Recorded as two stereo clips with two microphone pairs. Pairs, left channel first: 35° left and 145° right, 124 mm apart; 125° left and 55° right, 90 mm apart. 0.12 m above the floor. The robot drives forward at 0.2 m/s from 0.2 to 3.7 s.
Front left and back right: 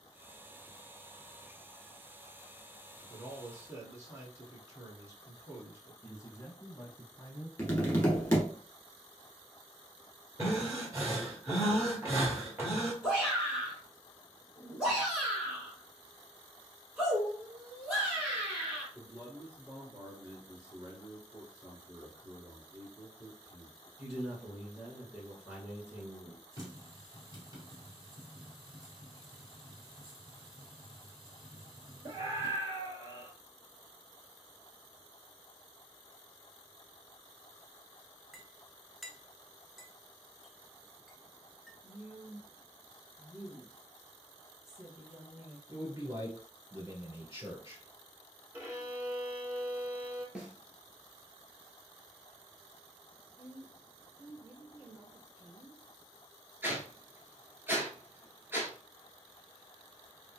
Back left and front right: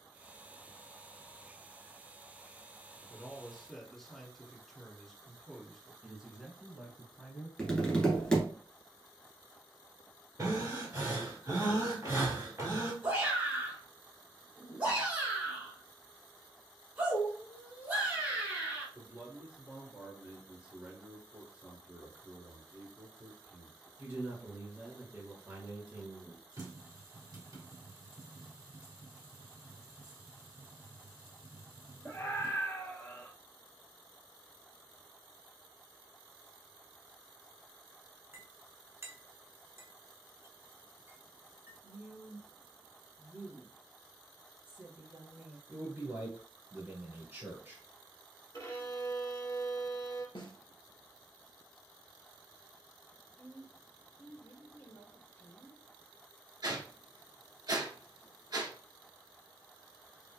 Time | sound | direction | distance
3.1 | a man speaking | 135° right | 1.1 m
6.0 | a man speaking | 10° left | 1.1 m
7.6 | tapping | 60° left | 1.3 m
10.4 | breathing | 85° right | 1.5 m
13.0 | a shout | 70° right | 1.4 m
18.9 | a man speaking | 115° right | 2 m
24.0 | a man speaking | 70° right | 1.1 m
26.5 | a running tap | 95° right | 1.8 m
32.0 | a scream | 175° left | 1.7 m
38.3 | a clink | 60° right | 0.7 m
41.8 | a woman speaking | 60° right | 1.2 m
45.7 | a man speaking | 90° right | 2 m
48.5 | a violin | 160° left | 1.5 m
50.4 | a snare drum | 140° left | 0.8 m
53.4 | a woman speaking | 155° left | 1.9 m
56.6 | a whoosh | 75° right | 0.8 m